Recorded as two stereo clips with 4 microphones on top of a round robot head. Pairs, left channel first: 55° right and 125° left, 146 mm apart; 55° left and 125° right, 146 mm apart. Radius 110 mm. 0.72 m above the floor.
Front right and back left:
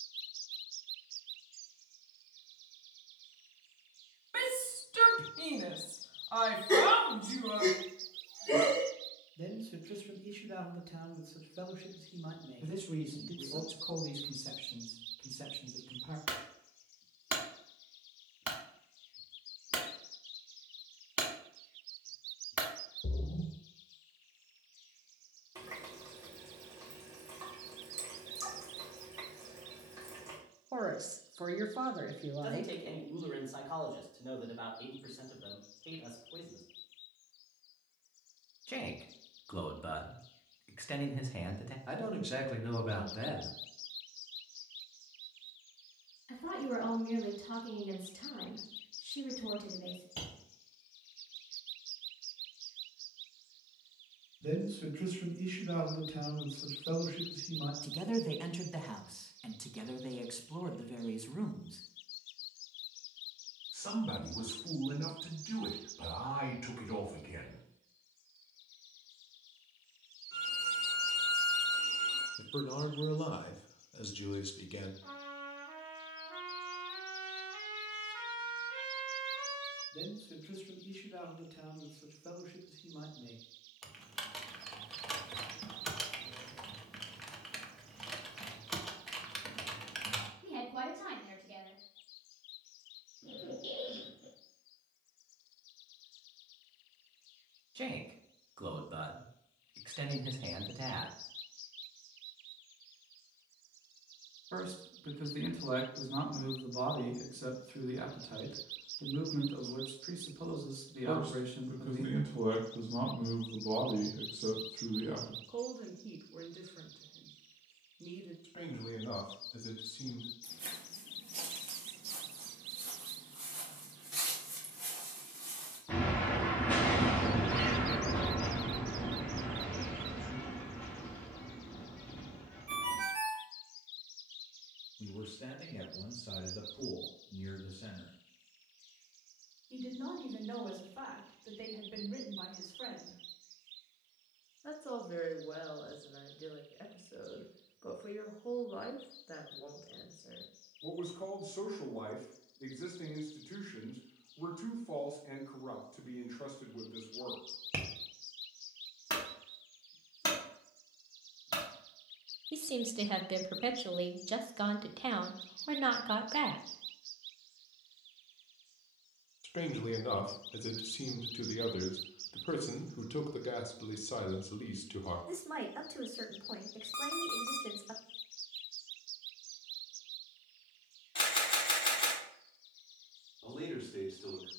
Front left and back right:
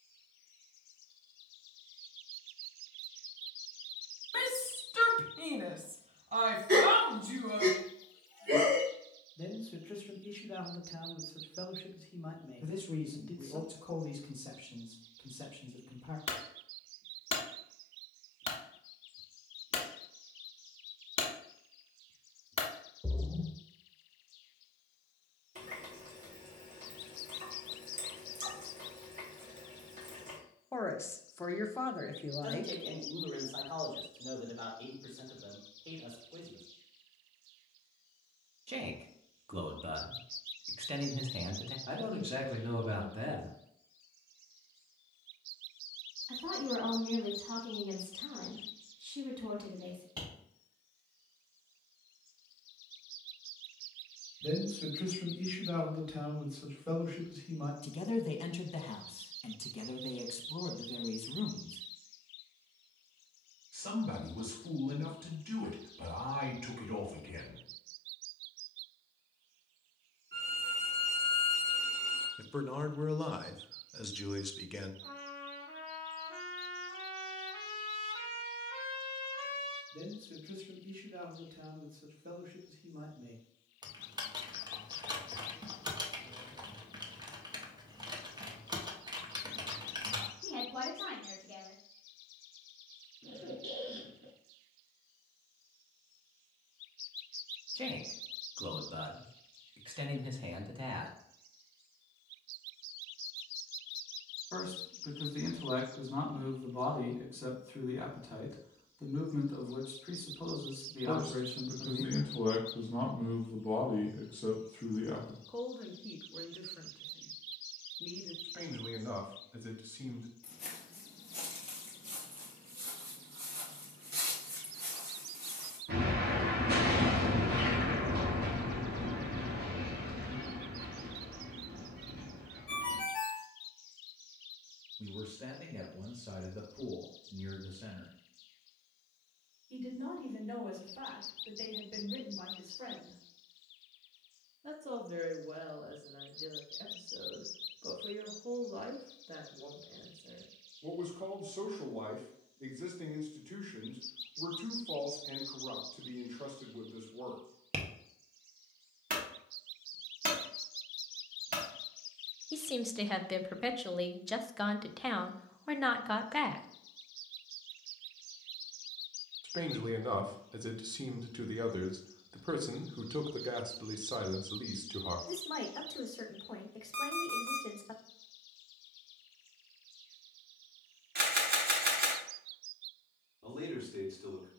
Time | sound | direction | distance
4.3 | a shout | 115° left | 1.1 m
6.7 | a gasp | 125° right | 1.5 m
9.4 | a man speaking | 135° left | 1.2 m
12.6 | a man speaking | straight behind | 1.8 m
16.3 | a clunk | 55° left | 1.3 m
23.0 | a splash | 45° right | 0.6 m
25.6 | a running tap | 165° right | 1.3 m
30.7 | a woman speaking | 105° left | 0.7 m
32.4 | a man speaking | 170° right | 1.9 m
38.7 | a man speaking | 125° right | 0.8 m
41.9 | a man speaking | 140° right | 1.4 m
46.3 | a woman speaking | 75° right | 1.6 m
50.2 | tapping | 170° left | 2.5 m
54.4 | a man speaking | 145° left | 1.8 m
57.8 | a man speaking | 30° left | 0.9 m
63.7 | a man speaking | 130° right | 2.5 m
70.3 | a violin | 115° right | 1.1 m
72.4 | a man speaking | 35° right | 0.6 m
75.0 | a trumpet | 175° right | 1.5 m
79.9 | a man speaking | 145° right | 1.4 m
83.8 | typing on a keyboard | 140° right | 1.0 m
90.4 | a woman speaking | 145° left | 2.0 m
93.2 | a squeak | 115° right | 1.1 m
97.8 | a man speaking | straight behind | 1.0 m
104.5 | a man speaking | 160° left | 1.5 m
111.1 | a man speaking | 125° left | 0.9 m
115.5 | a woman speaking | 155° left | 1.2 m
118.4 | a man speaking | 60° right | 1.2 m
120.4 | footsteps | 130° left | 0.9 m
125.9 | an explosion | 135° right | 0.8 m
132.7 | a ringtone | 135° left | 1.4 m
135.0 | a man speaking | 70° right | 1.0 m
139.7 | a woman speaking | 165° right | 2.5 m
144.6 | a woman speaking | 125° right | 1.1 m
150.8 | a man speaking | 110° right | 1.6 m
157.7 | tapping | 160° right | 0.7 m
159.1 | a clunk | 115° right | 1.4 m
162.5 | a woman speaking | 145° left | 0.6 m
169.4 | a man speaking | 75° right | 0.7 m
175.3 | a woman speaking | 75° left | 0.9 m
176.9 | an alarm clock | 125° right | 0.9 m
181.2 | a camera shutter | 110° right | 0.9 m
183.4 | a man speaking | 135° right | 2.5 m